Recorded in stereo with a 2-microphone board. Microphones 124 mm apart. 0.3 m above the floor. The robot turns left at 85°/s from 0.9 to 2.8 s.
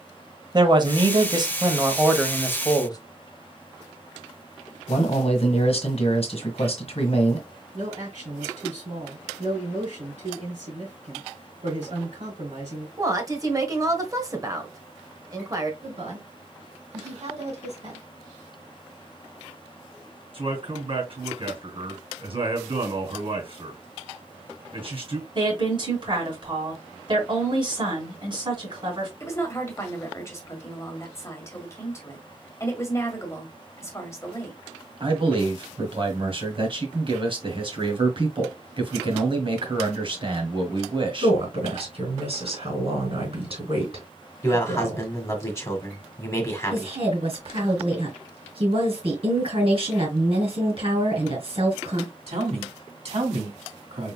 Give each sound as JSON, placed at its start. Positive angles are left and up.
{"t": 0.5, "sound": "a man speaking", "azimuth_deg": -70, "distance_m": 1.1}
{"t": 4.9, "sound": "a man speaking", "side_deg": 55, "distance_m": 1.4}
{"t": 7.7, "sound": "a man speaking", "side_deg": -60, "distance_m": 2.5}
{"t": 13.0, "sound": "a woman speaking", "side_deg": -30, "distance_m": 1.1}
{"t": 15.8, "sound": "a woman speaking", "side_deg": -60, "distance_m": 3.0}
{"t": 20.3, "sound": "a man speaking", "side_deg": -45, "distance_m": 3.5}
{"t": 25.4, "sound": "a woman speaking", "side_deg": -40, "distance_m": 3.0}
{"t": 29.2, "sound": "a woman speaking", "side_deg": 25, "distance_m": 1.7}
{"t": 35.0, "sound": "a man speaking", "side_deg": -45, "distance_m": 1.7}
{"t": 41.2, "sound": "a woman speaking", "side_deg": -50, "distance_m": 3.0}
{"t": 44.4, "sound": "a man speaking", "side_deg": 25, "distance_m": 1.7}
{"t": 46.7, "sound": "a woman speaking", "side_deg": -50, "distance_m": 3.5}
{"t": 52.3, "sound": "a man speaking", "side_deg": -60, "distance_m": 3.0}